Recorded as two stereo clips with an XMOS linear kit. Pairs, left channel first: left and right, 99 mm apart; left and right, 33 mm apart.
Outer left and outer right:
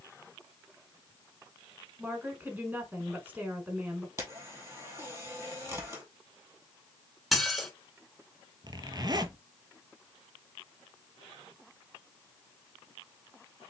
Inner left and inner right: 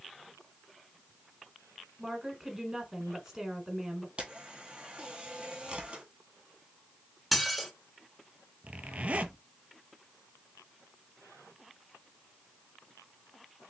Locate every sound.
2.0 s a woman speaking: 15° right (ahead or behind), 1.2 m
4.2 s a camera shutter: 30° right (ahead or behind), 1.7 m
7.3 s dishes clattering: centre (ahead or behind), 0.8 m
8.6 s a zipper: 45° right (ahead or behind), 0.5 m